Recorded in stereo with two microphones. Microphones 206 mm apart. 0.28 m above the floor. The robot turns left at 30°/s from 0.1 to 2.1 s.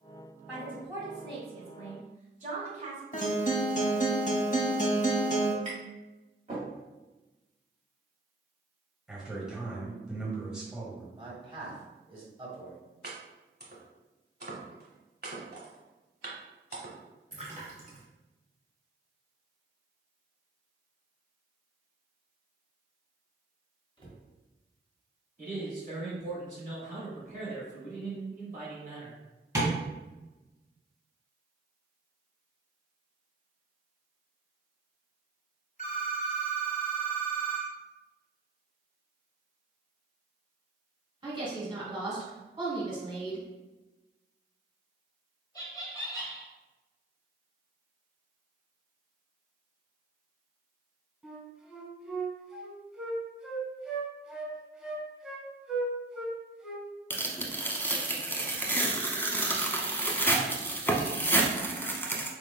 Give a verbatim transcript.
By the deported snakes, he exclaimed, John the Cassidy... After a time, the number has fallen. My path is upward. It is very important to know how to prepare their food in an inviting manner. I guess he's not lost, only mislaid.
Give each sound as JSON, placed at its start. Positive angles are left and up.
{"t": 0.5, "sound": "a woman speaking", "azimuth_deg": -5, "distance_m": 1.9}
{"t": 3.1, "sound": "a guitar", "side_deg": 40, "distance_m": 0.6}
{"t": 5.7, "sound": "tapping", "side_deg": -35, "distance_m": 1.9}
{"t": 9.1, "sound": "a man speaking", "side_deg": -5, "distance_m": 1.3}
{"t": 11.2, "sound": "a man speaking", "side_deg": -25, "distance_m": 1.7}
{"t": 13.0, "sound": "chopping", "side_deg": -50, "distance_m": 1.0}
{"t": 17.3, "sound": "a splash", "side_deg": -35, "distance_m": 1.0}
{"t": 24.0, "sound": "a cupboard door", "side_deg": 25, "distance_m": 1.1}
{"t": 25.4, "sound": "a man speaking", "side_deg": -45, "distance_m": 1.9}
{"t": 29.6, "sound": "tapping", "side_deg": -15, "distance_m": 1.8}
{"t": 35.8, "sound": "a phone ringing", "side_deg": 40, "distance_m": 1.0}
{"t": 41.2, "sound": "a woman speaking", "side_deg": -25, "distance_m": 1.5}
{"t": 45.5, "sound": "laughter", "side_deg": 20, "distance_m": 0.9}
{"t": 51.2, "sound": "a flute", "side_deg": 0, "distance_m": 0.7}
{"t": 57.1, "sound": "tearing paper", "side_deg": 10, "distance_m": 0.6}